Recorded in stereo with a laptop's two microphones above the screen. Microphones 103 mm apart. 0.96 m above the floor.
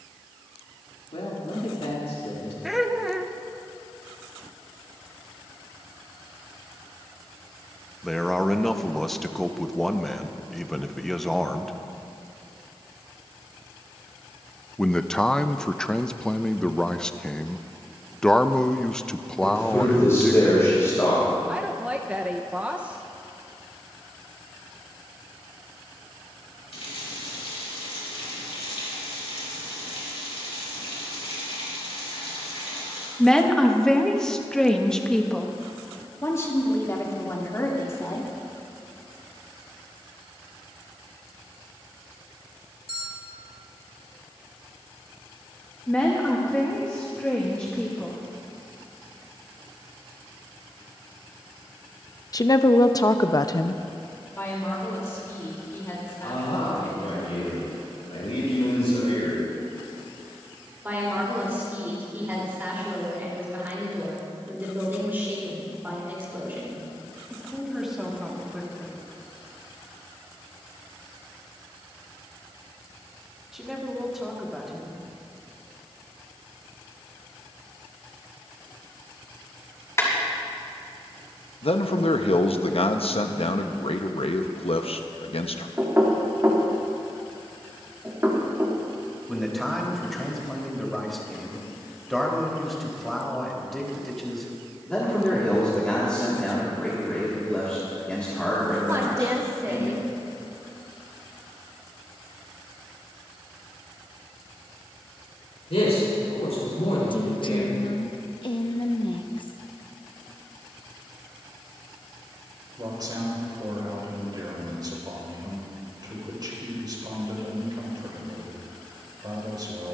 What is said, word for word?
Well, when did bats go? There are enough of us to cope with one man, even if he is armed. When the time for transplanting the rice came, Darmo used to plow and dig. I don't like that, ape boss. Men are very strange people. One shouldn't believe everything one heard, they said. Men are very strange people. She never will talk about him. By a marvelous speed, he had his back. Ah, right here. I need you in severe. By a marvelous speed, he had the satchel over and was behind the door when the building was shaken by an explosion. He pulled herself up quickly. She never will talk about him. Then from their hills the gods sent down a great array of cliffs against her. When the time for transplanting the rice came, Darmo used to plow and dig ditches. Then from their hills the gods sent down a great array of cliffs against hard red. I dare say. This, of course, was more than prepared. In the mix. Roxanne poured out endearments upon him, to which he responded uncomfortably, but as well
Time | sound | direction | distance
1.1 | a man speaking | 70° left (ahead or behind) | 2.5 m
2.6 | laughter | centre (ahead or behind) | 0.6 m
8.0 | a man speaking | centre (ahead or behind) | 0.9 m
14.8 | a man speaking | 5° left (ahead or behind) | 0.5 m
19.4 | a man speaking | 25° left (ahead or behind) | 5.5 m
21.5 | a woman speaking | 15° right (ahead or behind) | 0.6 m
26.7 | a running tap | 70° left (ahead or behind) | 3.5 m
33.2 | a woman speaking | 5° left (ahead or behind) | 1.3 m
36.2 | a woman speaking | 30° left (ahead or behind) | 2.5 m
42.9 | a bell | 75° right (ahead or behind) | 2.5 m
45.9 | a woman speaking | 15° left (ahead or behind) | 0.9 m
52.3 | a woman speaking | 35° left (ahead or behind) | 0.6 m
54.4 | a woman speaking | 25° left (ahead or behind) | 3 m
56.2 | a man speaking | 75° left (ahead or behind) | 5 m
60.8 | a woman speaking | 20° right (ahead or behind) | 3 m
67.3 | a woman speaking | 5° right (ahead or behind) | 1.6 m
73.5 | a woman speaking | 5° right (ahead or behind) | 1.5 m
80.0 | a clap | 25° left (ahead or behind) | 5.5 m
81.6 | a man speaking | 70° left (ahead or behind) | 0.8 m
85.8 | knocking | 25° right (ahead or behind) | 2.5 m
89.3 | a man speaking | centre (ahead or behind) | 3.5 m
94.9 | a man speaking | 15° left (ahead or behind) | 1.7 m
98.9 | a woman speaking | 30° right (ahead or behind) | 1.7 m
105.7 | a man speaking | 85° left | 3.5 m
107.1 | a woman speaking | 50° left (ahead or behind) | 1.0 m
112.8 | a man speaking | 45° right (ahead or behind) | 4.5 m